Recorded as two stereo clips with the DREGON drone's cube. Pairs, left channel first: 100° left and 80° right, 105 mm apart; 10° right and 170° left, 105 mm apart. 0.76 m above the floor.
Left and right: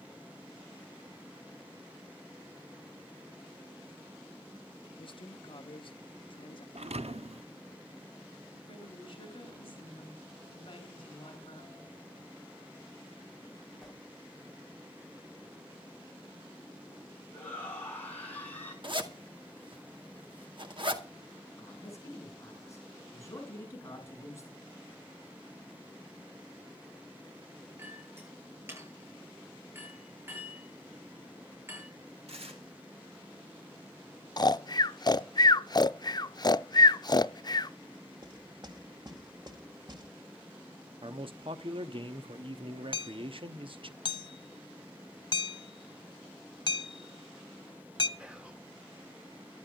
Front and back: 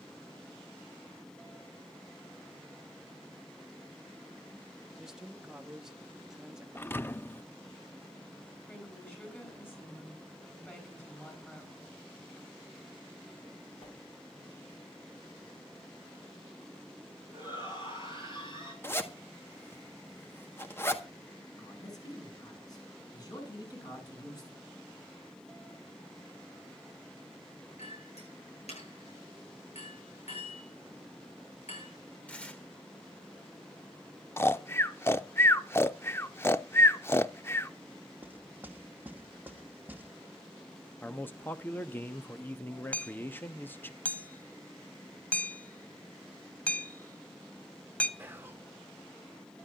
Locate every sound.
5.0 s a man speaking: 85° left, 1.2 m
6.8 s a thud: 80° right, 0.5 m
8.7 s a woman speaking: 60° left, 8.5 m
13.8 s a whoosh: 10° left, 3 m
17.3 s a shout: 25° left, 8 m
18.8 s a zipper: 75° right, 1.6 m
21.6 s a man speaking: 40° left, 6.5 m
27.8 s a clink: 10° right, 10 m
32.3 s tearing paper: 90° right, 2.5 m
34.4 s snoring: 50° left, 0.5 m
38.2 s knocking: 120° right, 2.0 m
41.0 s a man speaking: 80° right, 1.0 m
42.9 s hammering: 60° left, 1.0 m
48.2 s whispering: 150° right, 0.6 m